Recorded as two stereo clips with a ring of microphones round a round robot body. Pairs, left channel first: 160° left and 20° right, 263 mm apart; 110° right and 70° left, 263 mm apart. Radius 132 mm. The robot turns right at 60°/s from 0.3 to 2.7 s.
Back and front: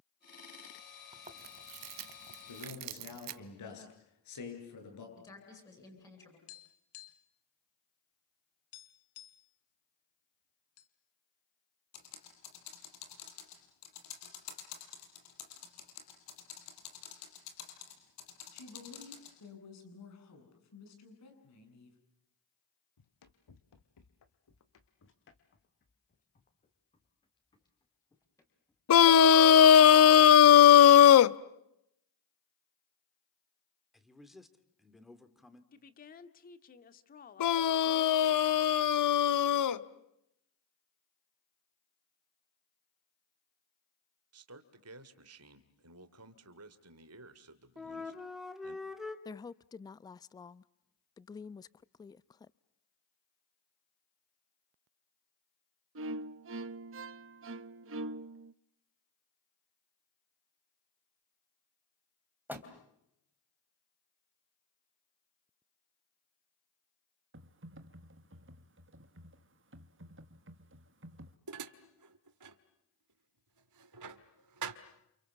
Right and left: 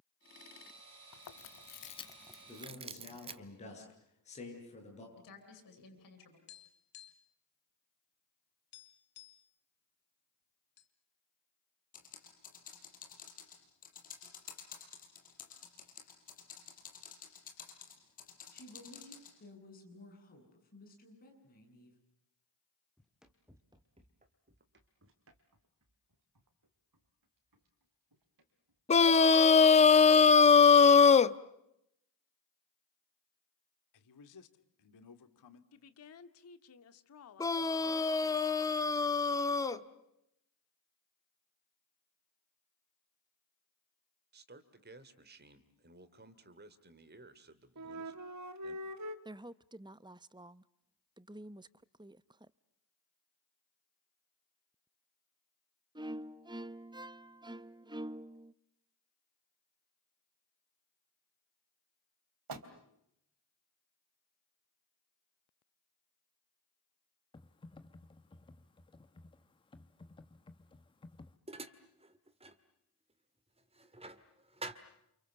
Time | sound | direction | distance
1.1 | chewing | 95° right | 1.1 m
2.5 | a man speaking | 170° left | 10 m
5.2 | a woman speaking | 125° right | 9.5 m
6.5 | tapping | 165° right | 2.5 m
11.9 | typing on a keyboard | 175° right | 6 m
18.5 | a woman speaking | 170° right | 9 m
23.0 | running footsteps | 160° left | 3 m
28.9 | a scream | 175° right | 1.0 m
33.9 | a man speaking | 110° right | 2 m
35.7 | a woman speaking | 145° right | 1.9 m
37.4 | a scream | 170° left | 1.4 m
44.3 | a man speaking | 15° left | 2.5 m
47.8 | a flute | 65° left | 2.0 m
49.2 | a woman speaking | 110° left | 0.5 m
56.0 | a violin | 5° right | 0.6 m
62.5 | a door slam | 60° left | 3 m
67.3 | typing on a keyboard | 45° right | 1.5 m
71.5 | dishes clattering | straight ahead | 1.7 m